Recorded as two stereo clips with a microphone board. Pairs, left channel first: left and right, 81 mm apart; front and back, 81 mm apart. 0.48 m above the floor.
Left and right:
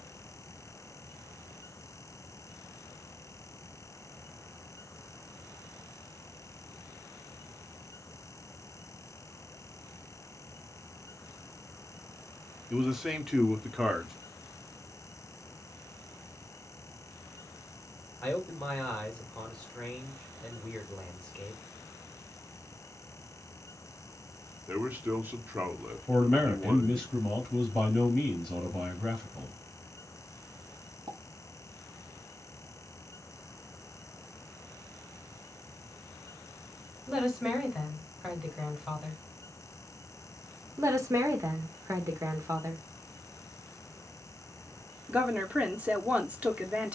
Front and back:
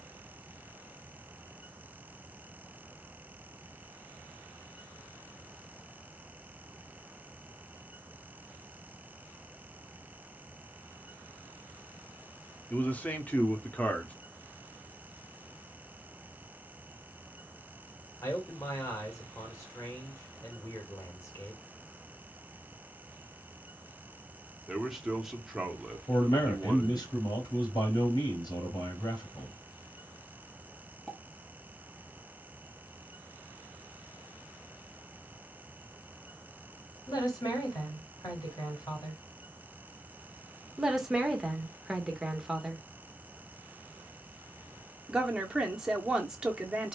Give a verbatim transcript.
It was the same too with the cards. I opened my eyes upon a strange and weird landscape. There were still some trout left. For an American, Miss Grammont was by no means autobiographical. Let us marry then, cried the grandfather. Let us marry then, cried the grandfather. Governor Prince at once took advantage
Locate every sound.
12.7 s a man speaking: 15° right, 0.7 m
18.2 s a man speaking: 20° left, 1.8 m
24.7 s a man speaking: 100° right, 0.8 m
26.1 s a man speaking: 10° left, 1.9 m
31.1 s a pop: 85° right, 1.1 m
37.1 s a woman speaking: 10° right, 2 m
40.8 s a woman speaking: 100° right, 1.1 m
45.1 s a woman speaking: 115° right, 0.8 m